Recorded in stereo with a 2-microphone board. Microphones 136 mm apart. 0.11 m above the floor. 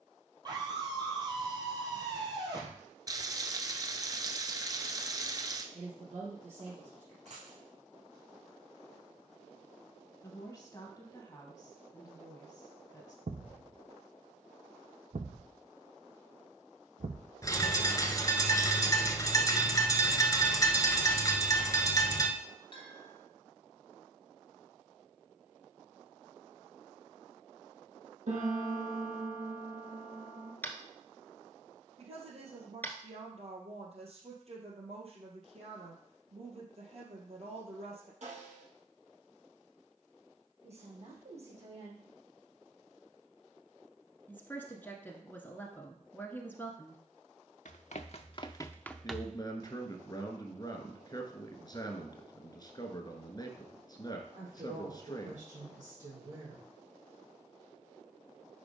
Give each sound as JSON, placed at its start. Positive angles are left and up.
{"t": 0.5, "sound": "a scream", "side_deg": -30, "distance_m": 2.5}
{"t": 3.1, "sound": "frying", "side_deg": -30, "distance_m": 0.7}
{"t": 5.7, "sound": "a woman speaking", "side_deg": -50, "distance_m": 3.0}
{"t": 7.2, "sound": "a dropped coin", "side_deg": -60, "distance_m": 2.5}
{"t": 10.2, "sound": "a woman speaking", "side_deg": 20, "distance_m": 2.5}
{"t": 13.3, "sound": "a thud", "side_deg": -55, "distance_m": 1.0}
{"t": 17.4, "sound": "a bird", "side_deg": 25, "distance_m": 0.8}
{"t": 22.7, "sound": "a bell", "side_deg": 40, "distance_m": 2.0}
{"t": 28.3, "sound": "a piano", "side_deg": -70, "distance_m": 3.0}
{"t": 30.6, "sound": "tapping", "side_deg": 15, "distance_m": 1.2}
{"t": 32.0, "sound": "a woman speaking", "side_deg": -50, "distance_m": 2.5}
{"t": 38.2, "sound": "a snare drum", "side_deg": -60, "distance_m": 3.5}
{"t": 40.6, "sound": "a woman speaking", "side_deg": -55, "distance_m": 4.5}
{"t": 44.3, "sound": "a woman speaking", "side_deg": 15, "distance_m": 1.1}
{"t": 47.6, "sound": "running footsteps", "side_deg": 65, "distance_m": 1.0}
{"t": 49.0, "sound": "a man speaking", "side_deg": 30, "distance_m": 1.2}
{"t": 54.4, "sound": "a woman speaking", "side_deg": -60, "distance_m": 4.0}